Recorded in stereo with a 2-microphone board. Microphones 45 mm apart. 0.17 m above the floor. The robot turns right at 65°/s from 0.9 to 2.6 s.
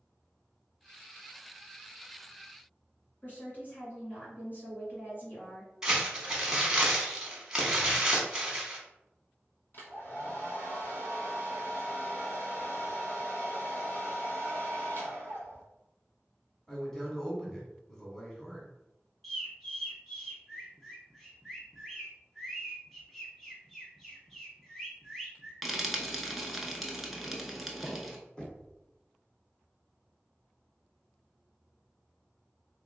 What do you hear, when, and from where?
3.2 s a woman speaking: 40° left (ahead or behind), 1.8 m
5.8 s crumpling: 15° right (ahead or behind), 0.9 m
9.7 s a hair dryer: 50° left (ahead or behind), 1.0 m
16.7 s a man speaking: 10° left (ahead or behind), 1.2 m
19.2 s a bird: 5° left (ahead or behind), 0.8 m
25.6 s frying: 5° right (ahead or behind), 0.6 m
28.4 s knocking: 25° left (ahead or behind), 1.1 m